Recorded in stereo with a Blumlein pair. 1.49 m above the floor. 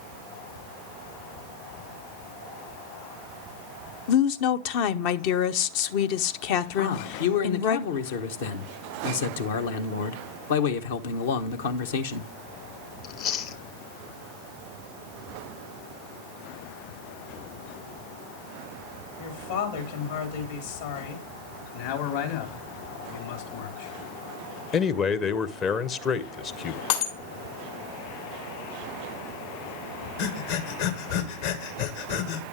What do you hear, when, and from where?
4.1 s a woman speaking: 45° left, 0.8 m
6.8 s a man speaking: 60° left, 1.3 m
13.0 s chewing: 35° left, 1.0 m
19.2 s a woman speaking: 60° left, 4 m
21.7 s a man speaking: 50° left, 3 m
24.7 s a man speaking: 25° left, 0.8 m
26.9 s breaking glass: 50° left, 3 m
30.2 s breathing: 50° left, 1.5 m